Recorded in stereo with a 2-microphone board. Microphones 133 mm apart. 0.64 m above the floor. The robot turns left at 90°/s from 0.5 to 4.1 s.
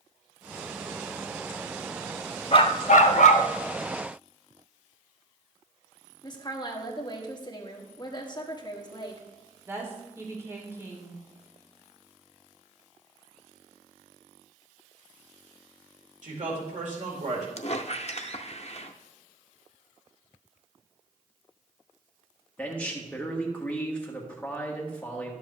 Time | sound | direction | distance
2.5 | a dog barking | 135° left | 0.6 m
6.2 | a woman speaking | 35° left (ahead or behind) | 1.1 m
9.7 | a woman speaking | 20° right (ahead or behind) | 1.5 m
16.2 | a woman speaking | 70° right (ahead or behind) | 2 m
17.6 | a squeak | 55° left (ahead or behind) | 0.5 m
22.6 | a man speaking | 10° left (ahead or behind) | 1.3 m